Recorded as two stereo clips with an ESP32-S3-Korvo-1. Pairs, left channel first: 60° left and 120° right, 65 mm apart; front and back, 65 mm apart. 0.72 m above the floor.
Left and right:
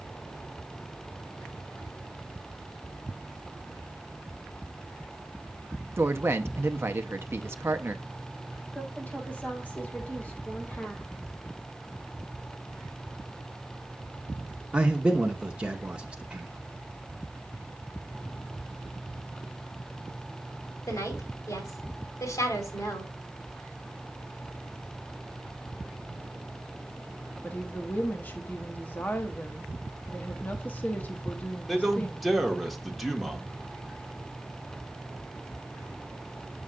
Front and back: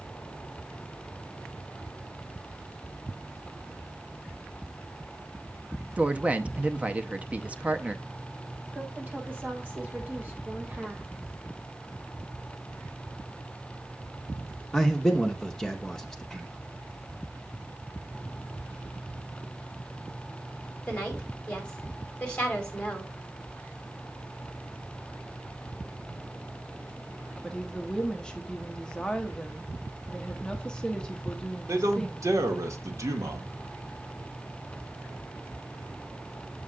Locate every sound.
6.0 s a woman speaking: 120° right, 0.6 m
8.7 s a woman speaking: 125° left, 3 m
14.7 s a man speaking: 70° right, 0.8 m
20.9 s a woman speaking: 75° left, 3.5 m
27.4 s a woman speaking: 60° left, 0.9 m
31.7 s a man speaking: 150° left, 1.5 m